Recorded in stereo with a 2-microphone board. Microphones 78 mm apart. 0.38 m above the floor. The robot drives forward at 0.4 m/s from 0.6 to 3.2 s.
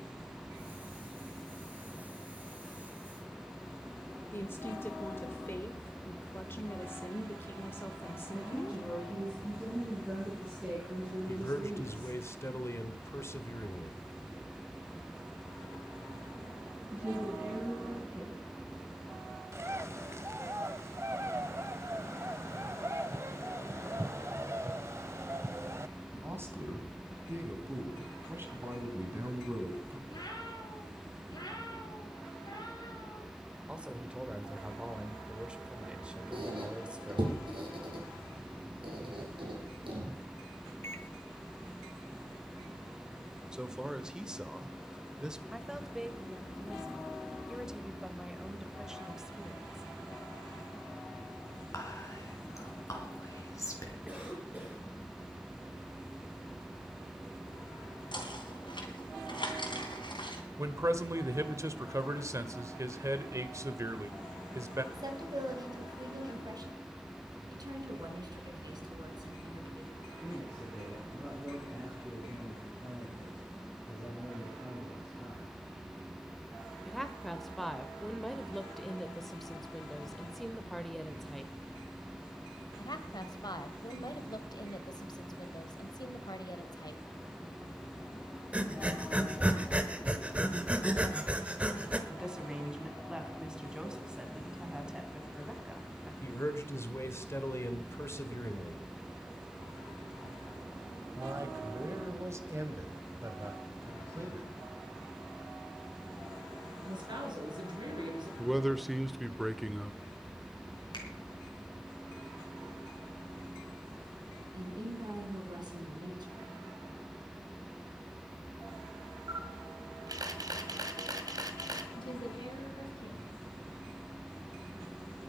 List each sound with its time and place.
4.3 s a woman speaking: 25° left (ahead or behind), 1.0 m
8.3 s a woman speaking: 15° right (ahead or behind), 5.5 m
11.3 s a man speaking: 30° left (ahead or behind), 1.1 m
16.9 s a woman speaking: 20° right (ahead or behind), 2.5 m
19.5 s a bird: 35° right (ahead or behind), 0.7 m
26.1 s a man speaking: 30° right (ahead or behind), 3 m
30.1 s a cat meowing: 50° left (ahead or behind), 3.5 m
33.7 s a man speaking: 15° right (ahead or behind), 1.5 m
36.3 s a squeak: 90° right, 5.5 m
40.8 s a microwave: 30° left (ahead or behind), 0.7 m
43.5 s a man speaking: 10° right (ahead or behind), 1.0 m
45.5 s a woman speaking: 5° right (ahead or behind), 1.3 m
51.7 s whispering: 40° left (ahead or behind), 4 m
54.1 s a cough: 15° right (ahead or behind), 8.5 m
58.1 s knocking: 65° left (ahead or behind), 3.5 m
60.6 s a man speaking: 35° right (ahead or behind), 1.2 m
64.9 s a woman speaking: 55° right (ahead or behind), 2 m
67.5 s a woman speaking: 55° right (ahead or behind), 4.5 m
70.2 s a man speaking: 15° right (ahead or behind), 7.5 m
76.8 s a woman speaking: 5° left (ahead or behind), 1.0 m
82.8 s a woman speaking: 55° left (ahead or behind), 1.7 m
88.5 s breathing: 15° right (ahead or behind), 1.3 m
92.1 s a woman speaking: 10° right (ahead or behind), 2.5 m
96.2 s a man speaking: 30° left (ahead or behind), 1.6 m
101.2 s a man speaking: 35° right (ahead or behind), 1.9 m
106.8 s a woman speaking: 65° right (ahead or behind), 5 m
108.4 s a man speaking: centre (ahead or behind), 0.8 m
110.9 s a finger snap: 60° left (ahead or behind), 4 m
114.5 s a woman speaking: 60° right (ahead or behind), 4.5 m
119.3 s a camera shutter: 50° right (ahead or behind), 1.8 m
121.9 s a woman speaking: 75° left (ahead or behind), 3.5 m